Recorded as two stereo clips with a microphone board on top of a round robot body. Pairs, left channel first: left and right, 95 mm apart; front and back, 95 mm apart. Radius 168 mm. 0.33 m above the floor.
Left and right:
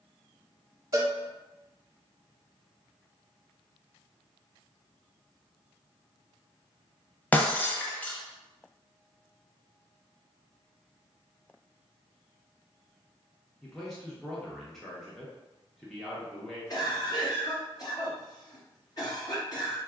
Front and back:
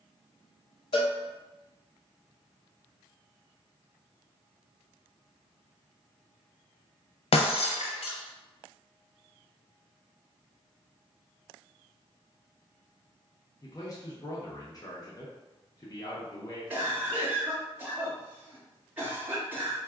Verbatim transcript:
He placed his brother in charge of it, to be out of the way.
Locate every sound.
0.9 s a cowbell: 35° right, 0.5 m
7.3 s breaking glass: 15° left, 0.5 m
13.6 s a man speaking: 5° left, 1.0 m
16.7 s a cough: 115° left, 1.2 m